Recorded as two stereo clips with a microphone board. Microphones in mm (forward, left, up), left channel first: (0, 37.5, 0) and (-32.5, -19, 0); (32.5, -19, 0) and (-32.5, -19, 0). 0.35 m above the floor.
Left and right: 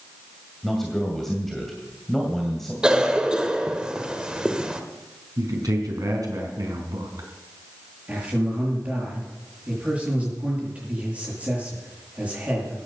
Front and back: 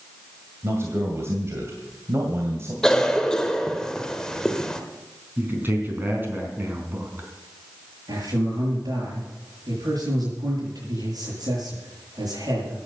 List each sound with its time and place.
0.6 s a man speaking: 145° left, 2.5 m
2.8 s a cough: 60° right, 1.4 m
5.4 s a man speaking: 125° right, 4.5 m
8.1 s a man speaking: 175° left, 6.5 m